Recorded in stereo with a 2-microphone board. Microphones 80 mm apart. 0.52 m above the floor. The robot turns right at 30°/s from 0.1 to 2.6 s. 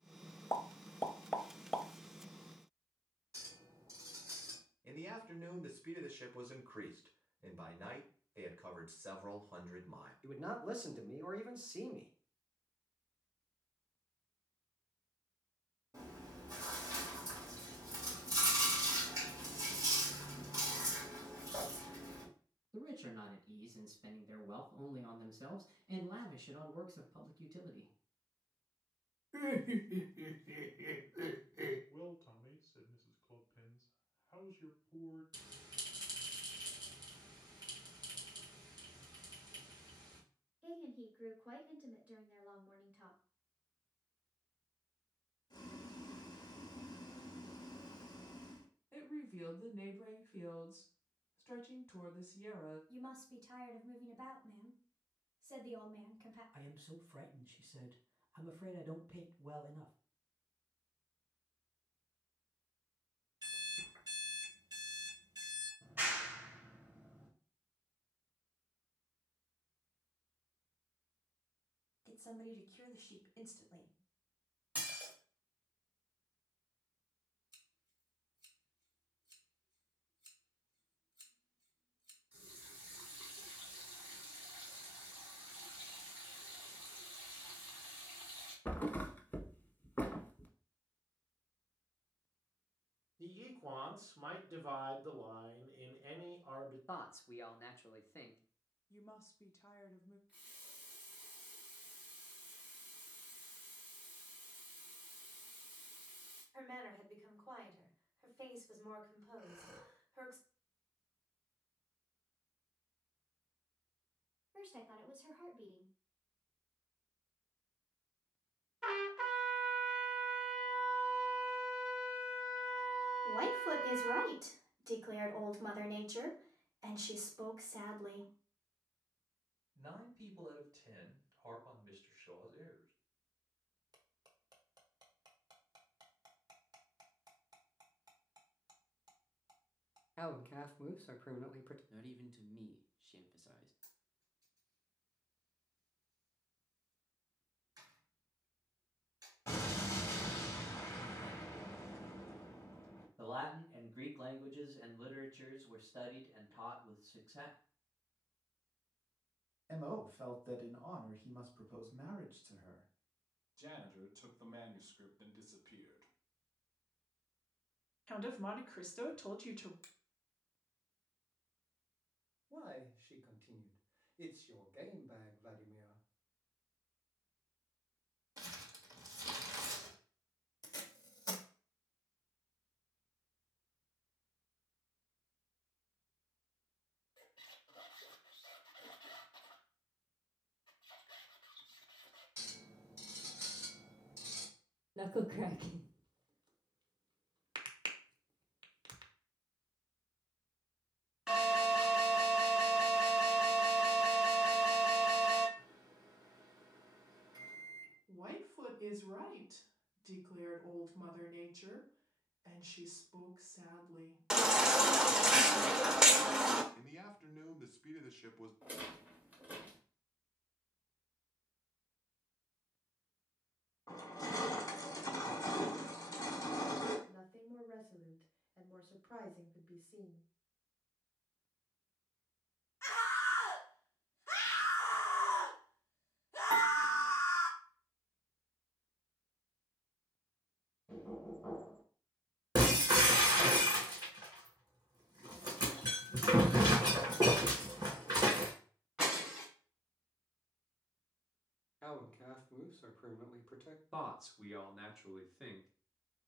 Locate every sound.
0.5 s a pop: 40° left (ahead or behind), 0.5 m; by 1.9 s centre (ahead or behind), 0.5 m
3.3 s a clink: 40° right (ahead or behind), 2.5 m
4.8 s a man speaking: 30° right (ahead or behind), 1.9 m
10.2 s a man speaking: 15° right (ahead or behind), 1.1 m
15.9 s chewing: 45° right (ahead or behind), 3 m
22.7 s a man speaking: 55° right (ahead or behind), 2.5 m
29.3 s laughter: 40° right (ahead or behind), 1.1 m
31.9 s a man speaking: 35° left (ahead or behind), 1.6 m
35.3 s a bell: 60° right (ahead or behind), 2.5 m
40.6 s a woman speaking: 20° right (ahead or behind), 2 m
45.5 s boiling: 65° left (ahead or behind), 1.0 m
48.9 s a woman speaking: 20° left (ahead or behind), 1.3 m
52.9 s a woman speaking: 50° right (ahead or behind), 3 m
56.5 s a man speaking: 30° right (ahead or behind), 2 m
63.4 s an alarm clock: 55° right (ahead or behind), 2.5 m
65.8 s a clap: 25° right (ahead or behind), 1.6 m
72.0 s a woman speaking: 35° left (ahead or behind), 1.2 m
74.8 s dishes clattering: 20° right (ahead or behind), 1.5 m
77.5 s scissors: 65° right (ahead or behind), 1.4 m
82.3 s a running tap: 20° right (ahead or behind), 3 m
88.7 s a thud: 25° left (ahead or behind), 0.8 m
93.2 s a man speaking: 45° right (ahead or behind), 1.5 m
96.9 s a man speaking: 30° left (ahead or behind), 0.7 m
98.9 s a woman speaking: 35° left (ahead or behind), 0.8 m
100.3 s a running tap: 15° right (ahead or behind), 2 m
106.5 s a woman speaking: 45° right (ahead or behind), 3 m
109.4 s breathing: 10° right (ahead or behind), 1.5 m
114.5 s a woman speaking: 15° right (ahead or behind), 2 m
118.8 s a trumpet: 10° right (ahead or behind), 0.7 m
123.2 s a woman speaking: 50° right (ahead or behind), 2.0 m
129.8 s a man speaking: 45° right (ahead or behind), 3 m
133.9 s cutlery clinking: 60° right (ahead or behind), 1.0 m
140.2 s a man speaking: 20° left (ahead or behind), 0.6 m
141.9 s a man speaking: 5° right (ahead or behind), 0.8 m
143.8 s a dropped coin: 55° right (ahead or behind), 3 m
149.5 s an explosion: 35° left (ahead or behind), 1.1 m
153.2 s a man speaking: 50° right (ahead or behind), 2.5 m
159.7 s a man speaking: 30° right (ahead or behind), 2.5 m
163.6 s a man speaking: 50° right (ahead or behind), 1.7 m
168.1 s a woman speaking: 10° left (ahead or behind), 1.0 m
169.8 s a finger snap: 35° left (ahead or behind), 1.0 m
172.5 s a man speaking: 30° right (ahead or behind), 1.7 m
178.4 s crumpling: 50° right (ahead or behind), 1.1 m
180.6 s tape being pulled: 50° left (ahead or behind), 0.8 m
187.2 s a squeak: 85° left, 0.8 m
192.4 s a clink: 35° right (ahead or behind), 3 m
195.0 s a crack: 70° right (ahead or behind), 0.6 m
201.3 s an alarm: 10° right (ahead or behind), 2.5 m
205.6 s a microwave: 55° right (ahead or behind), 1.6 m
208.1 s a woman speaking: 50° right (ahead or behind), 1.8 m
214.3 s a baby crying: 10° right (ahead or behind), 0.5 m
216.7 s a man speaking: 5° right (ahead or behind), 0.8 m
218.6 s a rattle: 20° right (ahead or behind), 1.4 m
223.9 s crushing: 45° left (ahead or behind), 1.3 m
227.1 s a woman speaking: 20° right (ahead or behind), 2.5 m
232.8 s a scream: 30° left (ahead or behind), 1.0 m
236.5 s dishes clattering: 55° right (ahead or behind), 2.5 m
240.9 s knocking: 15° left (ahead or behind), 1.5 m
242.6 s breaking glass: 55° right (ahead or behind), 3 m
249.0 s breaking glass: 10° right (ahead or behind), 3 m
251.8 s a man speaking: 15° left (ahead or behind), 1.2 m
253.9 s a man speaking: 5° right (ahead or behind), 1.1 m